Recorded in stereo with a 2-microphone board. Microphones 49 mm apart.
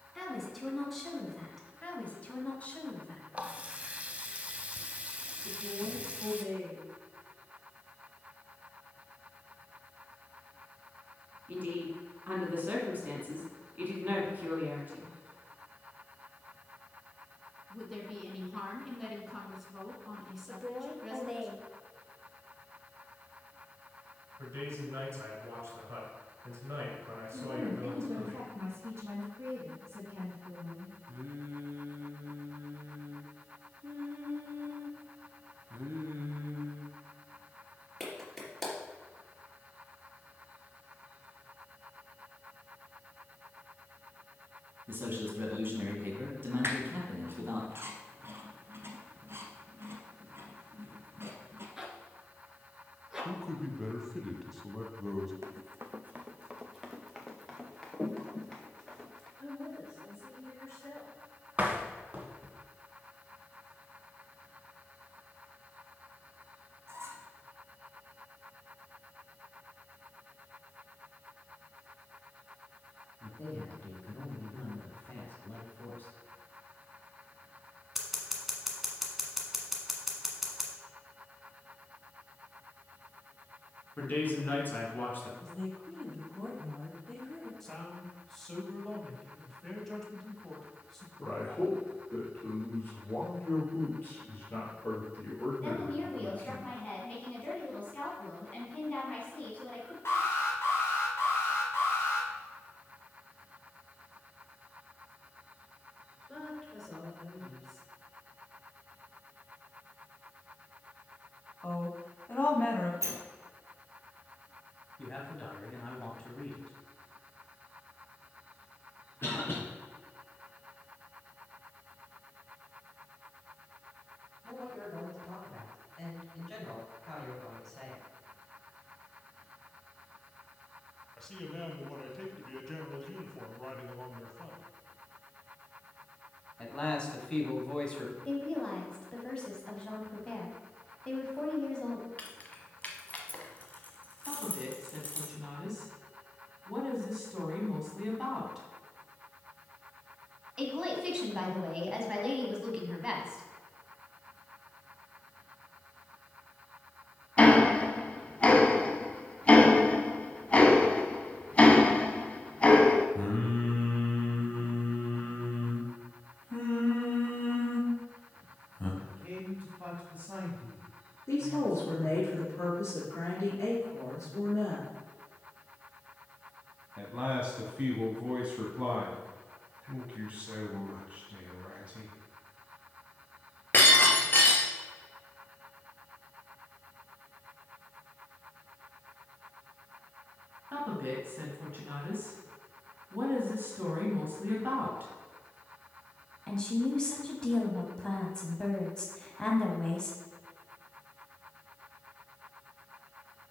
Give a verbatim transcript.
How is it you're not showing that? How is it you're not showing that? If you won't obey. Indeed, under the circumstances, it is no peculiarity. Would there be any harm in letting Congress vote on a suffrage resolution? For days and nights I have watched the hut, and tonight, when I saw your villains coming... to affect my speech I'm created, said Kenneth gloomily. The Socialist Revolutionary paper demanded a cabinet without... Who could be better fitted to select those... Come with us and see it yourself. What they have to do can only be done with a fast light force. For days and nights I have watched them. As they quitted the courtyard, they heard it. Sound, sober lawmaking, and fair judgment in court. But I hope that to lose one of your boots is not part of the ordinary. Then the near wheel struck my head, making a dirty little scalp wound, and pinned down my sleeve so that I could... That was all I use. Oh, and all manner of... You have the diary, and I want to read it. Know what you're going to talk about, and in general, how you're going to say it. I see a man in what I take to be a general's uniform riding along their front. At last, a feeble voice re- They realized the verses of Jean Prouvaire. They were forty years old. Stop a bit, said Fortunatus. What is this story mostly about? A polite fiction, by the way, as my lady was looking her best. These holes were made for the purpose of grinding acorns or none. At last a feeble voice replied, "Thank you so much, dear Ratty." Stop a bit, said Fortunatus. What is this story mostly about? And she knew such a deal about plants and birds and their ways.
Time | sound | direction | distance
0.1 | a woman speaking | 5° left (ahead or behind) | 2 m
1.8 | a woman speaking | 30° left (ahead or behind) | 1.2 m
3.3 | a running tap | 25° right (ahead or behind) | 0.7 m
5.4 | a woman speaking | 40° right (ahead or behind) | 1.5 m
11.5 | a woman speaking | 35° right (ahead or behind) | 2 m
17.7 | a woman speaking | 5° right (ahead or behind) | 2 m
20.5 | a woman speaking | 5° right (ahead or behind) | 1.0 m
24.4 | a man speaking | 60° right (ahead or behind) | 3 m
27.3 | a woman speaking | 55° right (ahead or behind) | 2 m
31.1 | singing | 55° right (ahead or behind) | 0.8 m
38.0 | a clap | centre (ahead or behind) | 2.5 m
44.9 | a man speaking | 45° right (ahead or behind) | 1.8 m
46.6 | a squeak | 55° right (ahead or behind) | 1.2 m
51.8 | a zipper | 10° right (ahead or behind) | 1.2 m
53.2 | a man speaking | 5° right (ahead or behind) | 1.1 m
55.4 | running footsteps | 70° right (ahead or behind) | 0.7 m
59.4 | a woman speaking | 65° left (ahead or behind) | 4 m
61.6 | a door slam | 30° right (ahead or behind) | 1.5 m
66.9 | a squeak | 65° right (ahead or behind) | 2 m
73.2 | a man speaking | 40° left (ahead or behind) | 2.0 m
78.0 | scissors | centre (ahead or behind) | 1.2 m
84.0 | a man speaking | 40° left (ahead or behind) | 2 m
85.4 | a woman speaking | 15° left (ahead or behind) | 1.9 m
87.6 | a man speaking | 10° left (ahead or behind) | 1.6 m
91.2 | a man speaking | 40° left (ahead or behind) | 3.5 m
95.6 | a woman speaking | 30° left (ahead or behind) | 2 m
100.0 | an alarm | 55° left (ahead or behind) | 3 m
106.3 | a woman speaking | 5° left (ahead or behind) | 3 m
111.6 | a woman speaking | 40° left (ahead or behind) | 1.5 m
113.0 | a sliding door | 85° right | 1.2 m
115.0 | a man speaking | 20° left (ahead or behind) | 1.1 m
119.2 | a cough | 50° left (ahead or behind) | 3.5 m
124.4 | a man speaking | 5° left (ahead or behind) | 3.5 m
131.2 | a man speaking | 10° left (ahead or behind) | 1.2 m
136.6 | a man speaking | 20° left (ahead or behind) | 1.3 m
138.2 | a woman speaking | 20° left (ahead or behind) | 1.5 m
142.2 | keys jangling | 35° left (ahead or behind) | 1.1 m
144.3 | a woman speaking | 5° right (ahead or behind) | 1.8 m
150.6 | a woman speaking | 15° right (ahead or behind) | 1.7 m
157.4 | ticking | 30° left (ahead or behind) | 0.9 m
163.2 | singing | 35° left (ahead or behind) | 1.5 m
169.0 | a man speaking | 30° right (ahead or behind) | 1.4 m
171.3 | a woman speaking | 65° left (ahead or behind) | 4 m
177.0 | a man speaking | 25° right (ahead or behind) | 1.1 m
183.7 | breaking glass | 40° left (ahead or behind) | 2 m
190.7 | a woman speaking | 40° right (ahead or behind) | 2.5 m
196.5 | a woman speaking | 20° left (ahead or behind) | 1.1 m